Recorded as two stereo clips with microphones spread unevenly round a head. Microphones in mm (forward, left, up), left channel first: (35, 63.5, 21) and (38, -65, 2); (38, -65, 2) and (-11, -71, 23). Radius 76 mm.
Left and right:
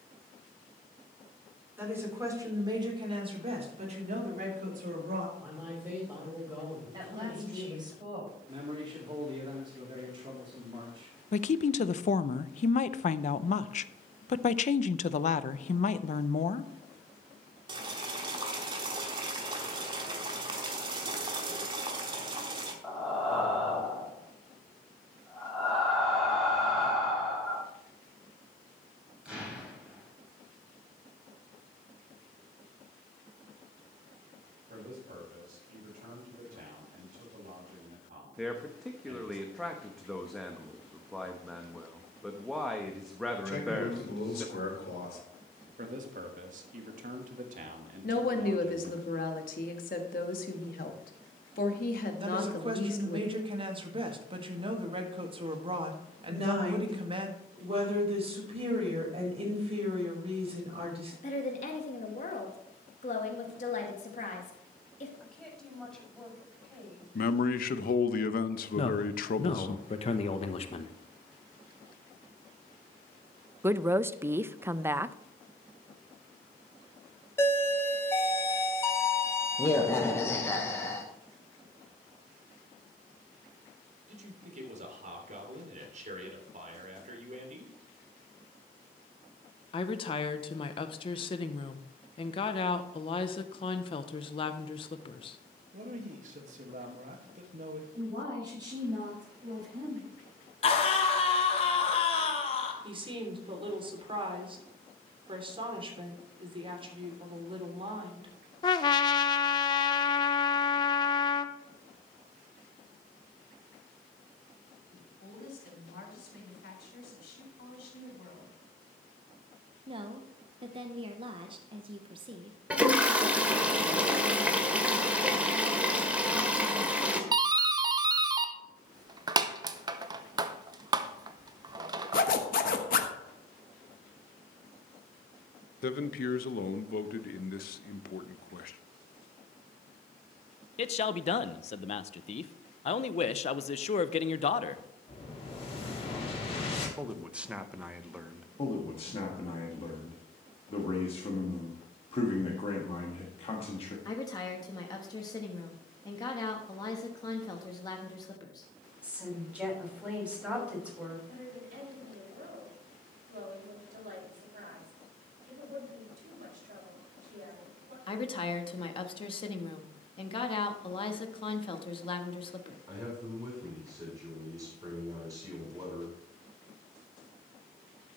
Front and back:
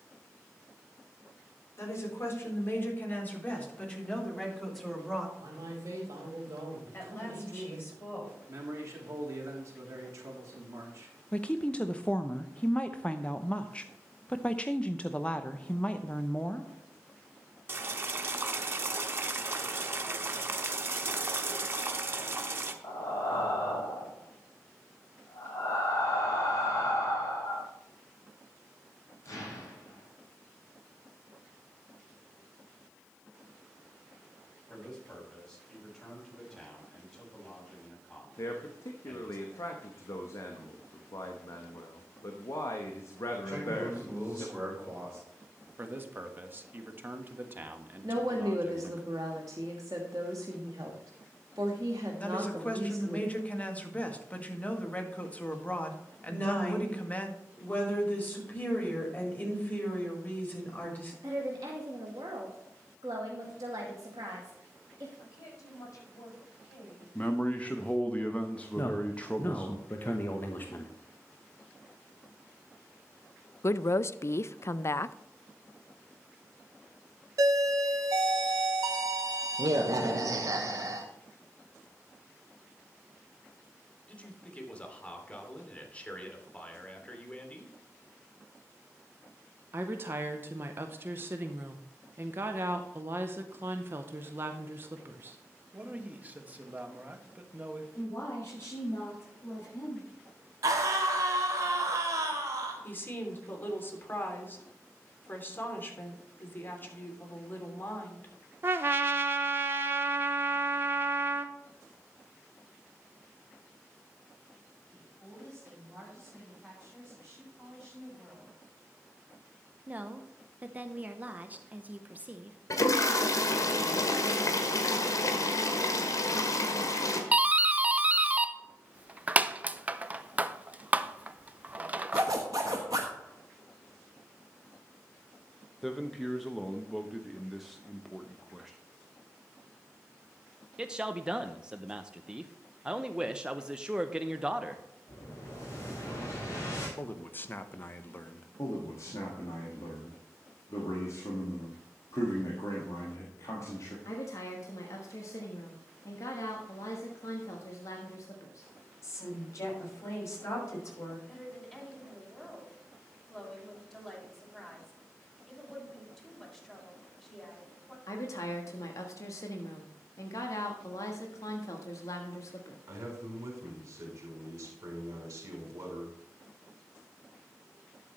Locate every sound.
1.8 s a woman speaking: 15° right, 4 m; by 5.3 s 85° right, 4.5 m
5.4 s a man speaking: 170° right, 4.5 m
6.9 s a woman speaking: 30° right, 6 m
8.5 s a man speaking: 145° right, 3 m
11.3 s a woman speaking: 65° left, 0.6 m
17.7 s boiling: 155° right, 1.0 m
22.8 s breathing: straight ahead, 3 m
29.2 s an explosion: 5° right, 4.5 m
34.7 s a man speaking: 60° right, 5.5 m
38.4 s a man speaking: straight ahead, 1.1 m
43.5 s a man speaking: 105° left, 4.5 m
45.8 s a man speaking: 120° right, 1.5 m
48.0 s a woman speaking: 130° left, 1.6 m
52.2 s a woman speaking: 45° right, 1.9 m
56.3 s a woman speaking: 45° right, 5 m
61.2 s a woman speaking: 135° left, 2 m
65.2 s a woman speaking: 5° left, 6 m
67.2 s a man speaking: 80° left, 0.7 m
68.8 s a man speaking: 50° left, 0.9 m
73.6 s a woman speaking: 15° right, 0.5 m
77.4 s a doorbell: 170° left, 1.3 m
84.1 s a man speaking: 60° right, 2.5 m
89.7 s a woman speaking: 130° left, 0.7 m
95.7 s a man speaking: 110° right, 1.8 m
97.9 s a woman speaking: 30° right, 5.5 m
100.6 s a scream: 145° left, 1.5 m
102.8 s a woman speaking: 40° right, 3 m
108.6 s a trumpet: 135° left, 0.5 m
114.9 s a woman speaking: 95° left, 5 m
119.9 s a woman speaking: 105° right, 0.8 m
122.7 s a toilet flushing: 5° right, 1.6 m
127.3 s a doorbell: 100° right, 0.6 m
132.1 s a zipper: 125° left, 1.0 m
135.8 s a man speaking: 90° left, 0.7 m
140.8 s a man speaking: 95° left, 0.6 m
145.1 s an explosion: 45° left, 3 m
147.0 s a man speaking: 10° right, 1.0 m
148.6 s a man speaking: 45° left, 1.6 m
154.1 s a woman speaking: 30° left, 1.2 m
159.0 s a woman speaking: 10° right, 5.5 m
161.3 s a woman speaking: 70° right, 5 m
168.1 s a woman speaking: 40° left, 1.3 m
172.9 s a man speaking: 160° right, 4 m